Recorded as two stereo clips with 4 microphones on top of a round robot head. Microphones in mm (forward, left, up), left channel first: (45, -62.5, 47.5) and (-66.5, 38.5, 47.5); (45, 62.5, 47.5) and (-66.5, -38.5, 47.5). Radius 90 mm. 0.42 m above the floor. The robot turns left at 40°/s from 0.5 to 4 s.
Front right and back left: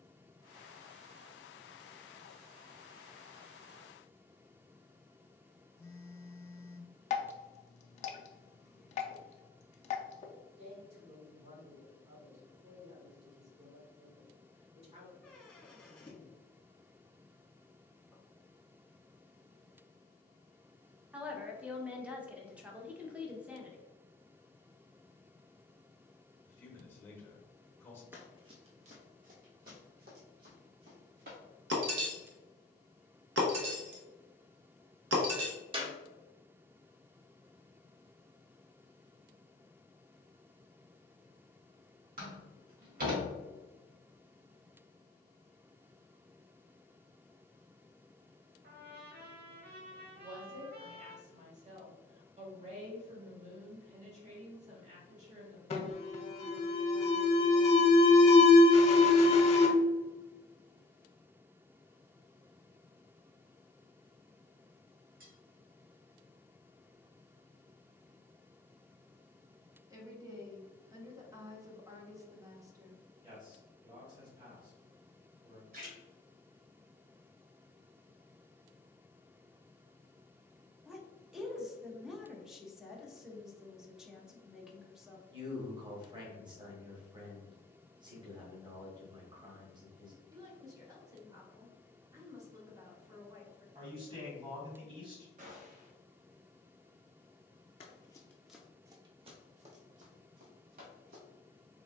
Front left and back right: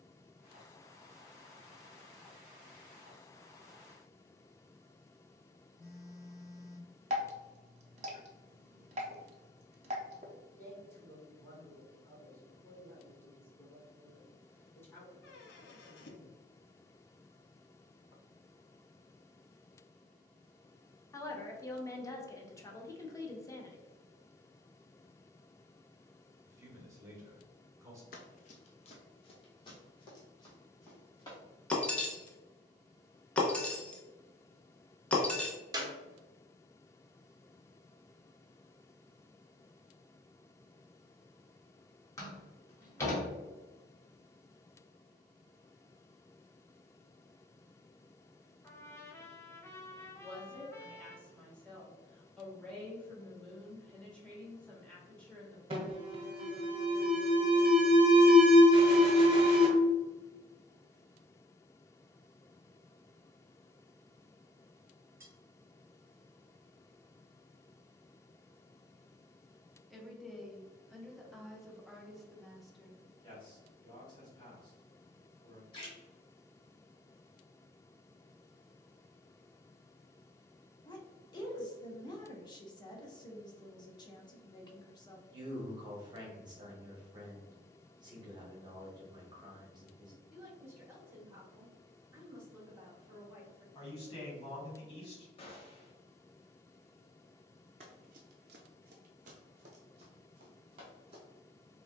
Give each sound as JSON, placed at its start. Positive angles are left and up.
{"t": 5.8, "sound": "a phone buzzing", "azimuth_deg": 10, "distance_m": 0.8}
{"t": 7.1, "sound": "dripping", "azimuth_deg": -90, "distance_m": 0.5}
{"t": 10.6, "sound": "a man speaking", "azimuth_deg": 115, "distance_m": 1.9}
{"t": 15.2, "sound": "a squeak", "azimuth_deg": 45, "distance_m": 0.6}
{"t": 21.1, "sound": "a woman speaking", "azimuth_deg": 70, "distance_m": 0.8}
{"t": 26.4, "sound": "a man speaking", "azimuth_deg": -100, "distance_m": 1.3}
{"t": 28.1, "sound": "running footsteps", "azimuth_deg": 60, "distance_m": 0.5}
{"t": 31.7, "sound": "breaking glass", "azimuth_deg": 125, "distance_m": 0.7}
{"t": 35.7, "sound": "a clap", "azimuth_deg": 170, "distance_m": 1.0}
{"t": 42.2, "sound": "a door slam", "azimuth_deg": 110, "distance_m": 1.5}
{"t": 48.6, "sound": "a trumpet", "azimuth_deg": 115, "distance_m": 0.8}
{"t": 50.2, "sound": "a woman speaking", "azimuth_deg": 125, "distance_m": 1.6}
{"t": 55.7, "sound": "an alarm", "azimuth_deg": -85, "distance_m": 0.9}
{"t": 65.2, "sound": "cutlery clinking", "azimuth_deg": 150, "distance_m": 1.3}
{"t": 69.9, "sound": "a woman speaking", "azimuth_deg": 130, "distance_m": 0.9}
{"t": 73.2, "sound": "a man speaking", "azimuth_deg": 90, "distance_m": 1.8}
{"t": 75.7, "sound": "a splash", "azimuth_deg": 100, "distance_m": 1.8}
{"t": 80.8, "sound": "a woman speaking", "azimuth_deg": 55, "distance_m": 0.9}
{"t": 85.3, "sound": "a man speaking", "azimuth_deg": 180, "distance_m": 1.3}
{"t": 90.3, "sound": "a woman speaking", "azimuth_deg": 170, "distance_m": 1.4}
{"t": 93.8, "sound": "a man speaking", "azimuth_deg": 95, "distance_m": 1.9}
{"t": 95.4, "sound": "a gunshot", "azimuth_deg": 95, "distance_m": 1.0}
{"t": 97.8, "sound": "running footsteps", "azimuth_deg": -85, "distance_m": 0.6}